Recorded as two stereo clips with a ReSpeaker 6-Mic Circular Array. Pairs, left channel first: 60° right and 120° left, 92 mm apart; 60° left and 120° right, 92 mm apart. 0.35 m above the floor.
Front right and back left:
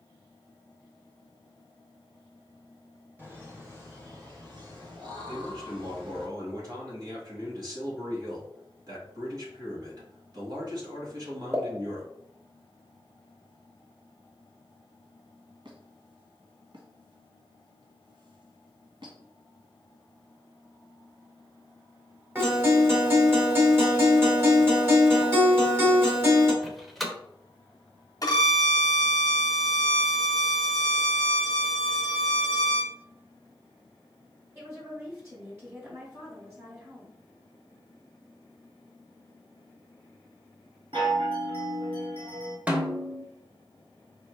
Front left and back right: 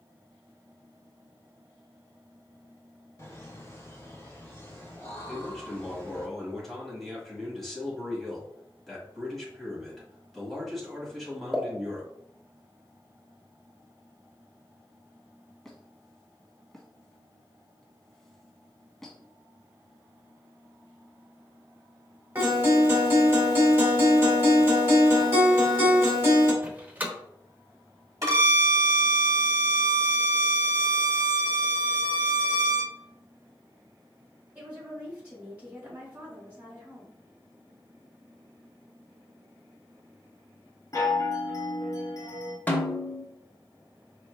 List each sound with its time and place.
3.2 s laughter: 75° left, 1.4 m; by 6.3 s 125° left, 2.5 m
5.3 s a man speaking: 150° left, 1.9 m
11.5 s a pop: 170° left, 0.9 m
15.7 s a squeak: 145° left, 1.0 m
22.4 s a guitar: straight behind, 1.6 m
26.6 s a door slam: 150° right, 0.7 m
28.2 s a violin: 90° right, 1.2 m
34.5 s a woman speaking: 170° left, 2.5 m
40.9 s a chime: 110° left, 1.6 m
42.7 s a snare drum: 80° left, 0.8 m